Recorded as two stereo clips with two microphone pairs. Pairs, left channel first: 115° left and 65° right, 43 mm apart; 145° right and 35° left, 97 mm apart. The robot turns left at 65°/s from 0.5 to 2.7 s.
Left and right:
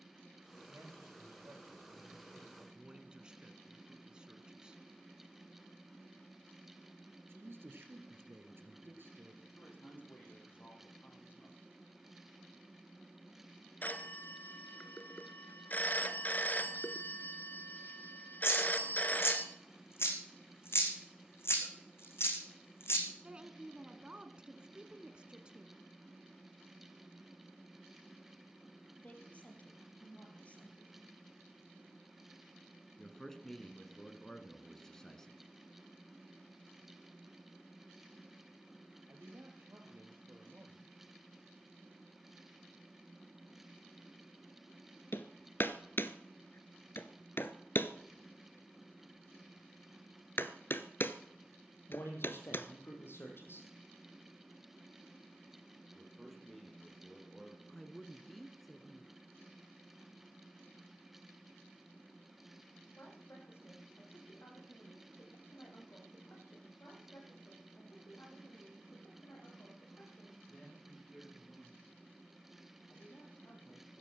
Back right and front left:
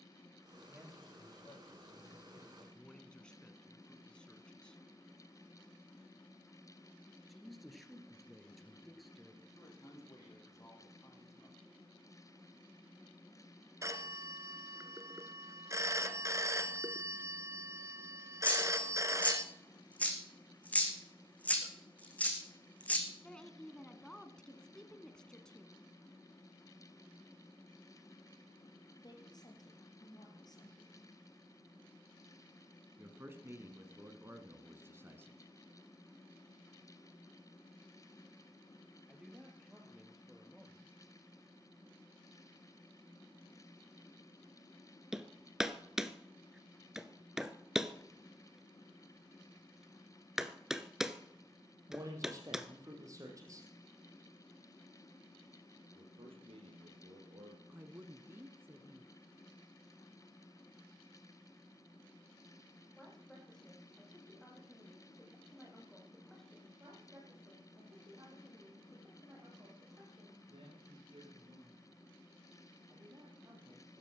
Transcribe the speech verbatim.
Mornings are spent in fruitless searches. To use the shortcut way to a big step. There are tons of ways to resolve the finest puzzle. There ain't even a dog to get sleeping mixture to. They've accepted and not accepted. Your first meeting with Lord Orville was decisive. I do not count him for a moment. Mornings are spent in fruitless searches. Your first meeting with Lord Orville. I wouldn't be, said he. Last breakfasting, I took the opportunity to put to my uncle the question. Last breakfasting, I took the opportunity to put to my uncle the question. Then appeared the moon. I do not count him.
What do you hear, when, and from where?
0.7 s a man speaking: 40° right, 8.5 m; by 2.6 s 170° right, 8.5 m
2.8 s a man speaking: 80° right, 1.4 m
7.3 s a man speaking: 55° right, 2.5 m
9.4 s a man speaking: 155° left, 6.5 m
13.8 s a phone ringing: 85° left, 1.1 m
18.4 s a dropped coin: 140° left, 2.5 m
23.2 s a woman speaking: 75° right, 1.0 m
29.0 s a woman speaking: 170° left, 4 m
33.0 s a man speaking: 55° left, 1.6 m
39.1 s a man speaking: 50° right, 3.5 m
45.1 s hammering: 120° left, 0.9 m
51.9 s a man speaking: 90° left, 4.5 m
55.9 s a man speaking: 25° left, 4 m
57.7 s a woman speaking: 35° left, 1.2 m
63.0 s a woman speaking: 130° left, 5 m
66.8 s a woman speaking: 95° left, 7 m
70.4 s a man speaking: 55° left, 7 m
72.9 s a man speaking: 90° left, 4.5 m